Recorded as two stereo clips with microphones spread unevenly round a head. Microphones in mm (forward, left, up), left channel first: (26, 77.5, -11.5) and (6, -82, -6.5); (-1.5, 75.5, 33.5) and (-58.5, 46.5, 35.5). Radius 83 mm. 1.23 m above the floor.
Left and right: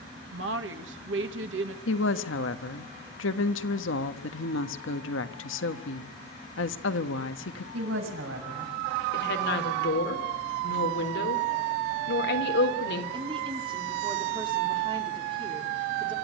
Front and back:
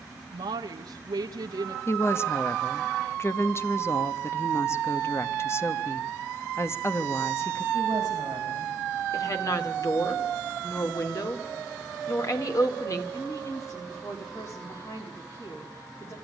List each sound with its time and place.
0.3 s a woman speaking: 120° right, 1.6 m
1.9 s a woman speaking: 75° left, 1.5 m
7.7 s a woman speaking: 100° right, 7 m
9.1 s a woman speaking: 65° left, 3.5 m
13.1 s a woman speaking: 35° right, 4 m